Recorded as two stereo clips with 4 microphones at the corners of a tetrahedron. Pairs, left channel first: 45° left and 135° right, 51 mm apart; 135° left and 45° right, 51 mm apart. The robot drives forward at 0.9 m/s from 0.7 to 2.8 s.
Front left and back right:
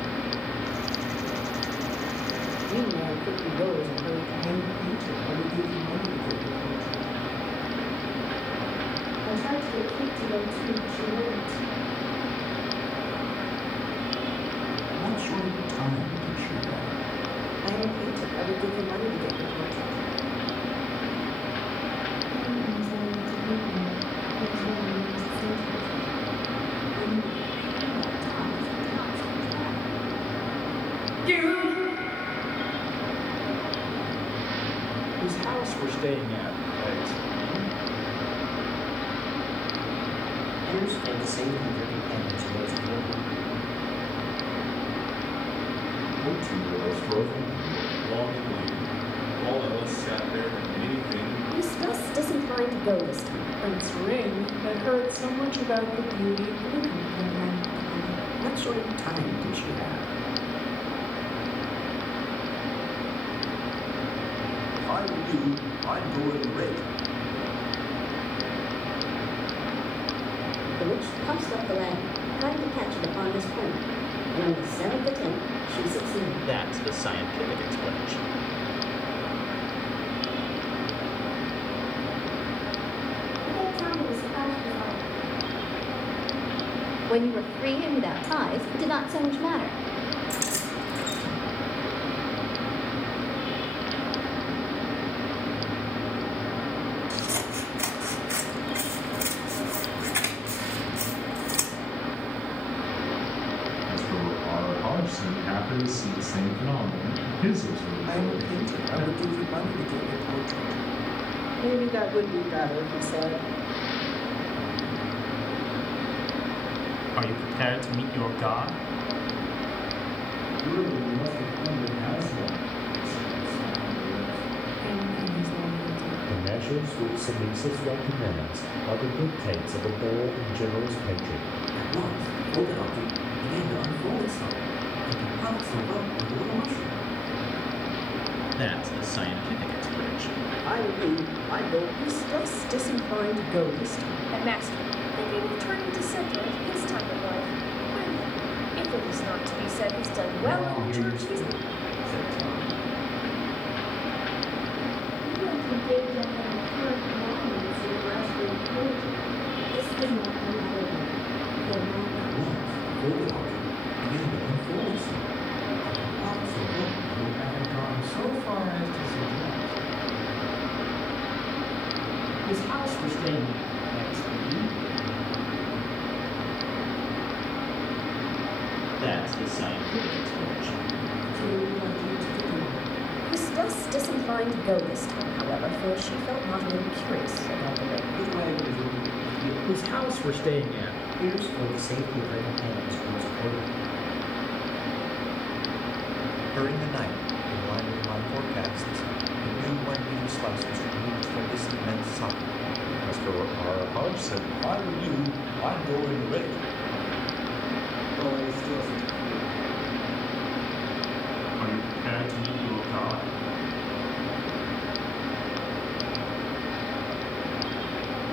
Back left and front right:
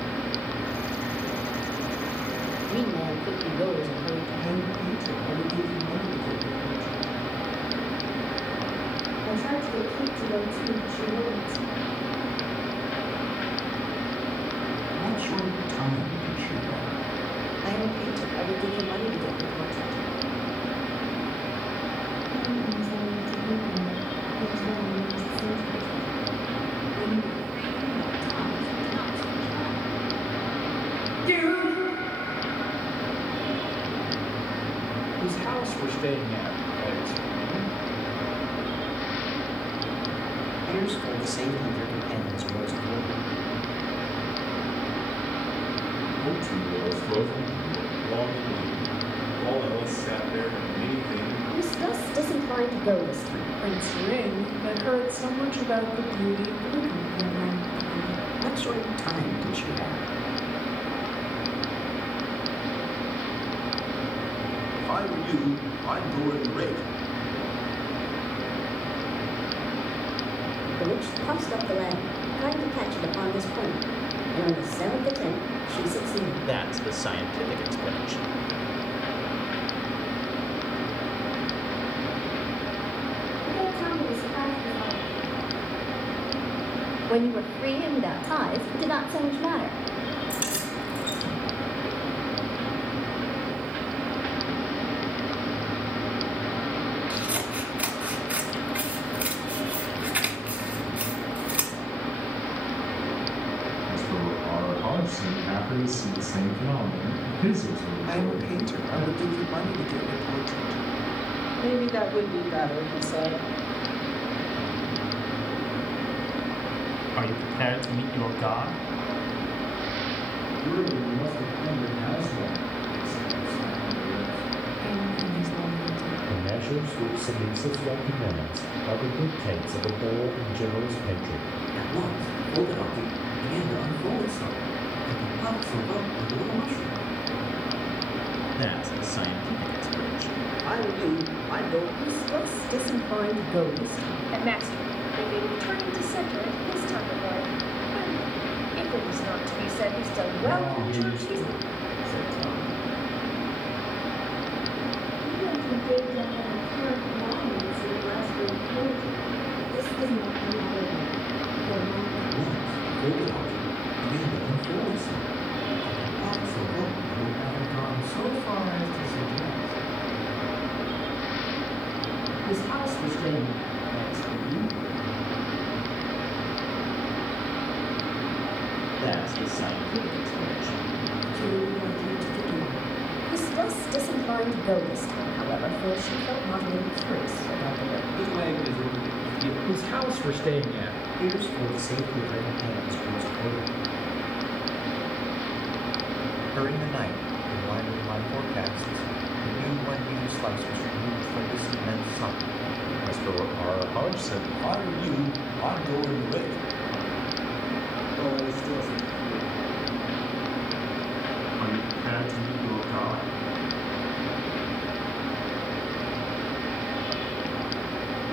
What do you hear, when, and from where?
2.6 s a woman speaking: 120° right, 1.2 m; by 4.3 s 130° right, 1.3 m
4.4 s a woman speaking: 140° left, 4.5 m
9.2 s a woman speaking: 175° left, 5.5 m
15.0 s a man speaking: 100° right, 2.5 m
17.6 s a woman speaking: 130° right, 1.1 m
22.3 s a woman speaking: 145° left, 6.5 m
26.9 s a woman speaking: 155° right, 4.5 m
31.3 s singing: 140° left, 6 m
35.2 s a man speaking: 165° left, 1.7 m
40.7 s a man speaking: 140° right, 2 m
46.2 s a man speaking: 145° left, 4 m
48.0 s a man speaking: 170° left, 4 m
51.5 s a woman speaking: 150° left, 1.0 m
53.6 s a woman speaking: 85° right, 2 m
56.6 s a woman speaking: 95° right, 3 m
58.4 s a man speaking: 175° right, 1.6 m
64.8 s a man speaking: 145° right, 2.5 m
70.8 s a woman speaking: 115° right, 1.4 m
76.5 s a man speaking: 125° right, 1.0 m
83.4 s a woman speaking: 175° left, 3.5 m
87.1 s a woman speaking: 75° right, 1.0 m
90.3 s keys jangling: 110° right, 5 m
97.1 s scissors: 105° right, 1.4 m
103.9 s a man speaking: 65° right, 2.5 m
108.1 s a woman speaking: 150° right, 1.8 m
111.6 s a woman speaking: 170° right, 1.1 m
117.2 s a man speaking: 125° left, 1.5 m
120.6 s a man speaking: 175° right, 4 m
124.8 s a woman speaking: 155° right, 1.2 m
126.3 s a man speaking: 85° right, 1.1 m
131.8 s a man speaking: straight behind, 4 m
138.6 s a man speaking: 120° left, 2 m
140.6 s a man speaking: 110° right, 1.0 m
142.0 s a woman speaking: 70° right, 1.1 m
144.3 s a woman speaking: 65° right, 1.2 m
150.4 s a man speaking: 130° left, 5.5 m
155.2 s a woman speaking: 130° left, 6 m
159.7 s a woman speaking: 135° left, 5.5 m
162.2 s a man speaking: 170° left, 5.5 m
167.4 s a man speaking: 155° left, 3 m
172.5 s a man speaking: 135° left, 4.5 m
179.0 s a man speaking: 135° left, 6.5 m
181.2 s a woman speaking: 135° right, 3 m
183.2 s a woman speaking: 145° left, 1.6 m
188.2 s a man speaking: 135° right, 4 m
189.7 s a man speaking: 10° right, 1.1 m
191.2 s a man speaking: 175° left, 2 m
196.5 s a man speaking: 75° right, 1.2 m
203.1 s a man speaking: 170° right, 1.1 m
204.5 s a man speaking: 115° left, 2 m
208.2 s a man speaking: 120° left, 4 m
211.6 s a man speaking: 60° right, 3 m